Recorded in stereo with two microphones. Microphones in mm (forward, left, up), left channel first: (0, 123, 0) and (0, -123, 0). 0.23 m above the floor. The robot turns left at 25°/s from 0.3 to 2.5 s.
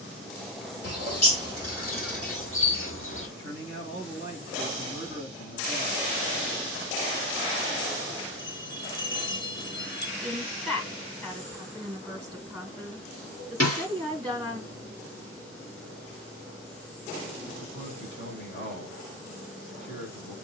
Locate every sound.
0.8 s a bird: 80° left, 1.9 m; by 3.3 s 60° left (ahead or behind), 1.9 m
3.4 s a man speaking: 60° left (ahead or behind), 2.5 m
8.4 s a bell: 15° left (ahead or behind), 0.8 m
10.2 s a woman speaking: centre (ahead or behind), 2 m
13.6 s a snare drum: 70° left (ahead or behind), 3 m
17.5 s a man speaking: 50° left (ahead or behind), 2.5 m